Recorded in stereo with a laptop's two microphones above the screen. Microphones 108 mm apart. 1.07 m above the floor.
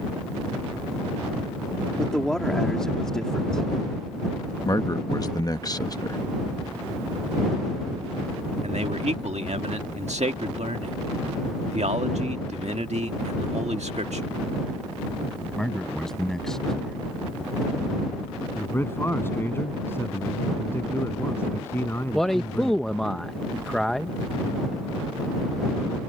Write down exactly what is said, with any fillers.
With the water adders, it was different. Margaret was the next sister. And they were equally eminent in sacred learning, theology, divinity, and Holy Scripture. Margaret was the next sister. Red far, stranger, said the man, and Dick knew at once that a keen eye... What a fool am I, he cried.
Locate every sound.
2.0 s a man speaking: 5° left (ahead or behind)
4.7 s a man speaking: 35° left (ahead or behind)
8.6 s a man speaking: 75° right (ahead or behind)
15.6 s a man speaking: 5° left (ahead or behind)
18.6 s a man speaking: 20° left (ahead or behind)
22.1 s a man speaking: centre (ahead or behind)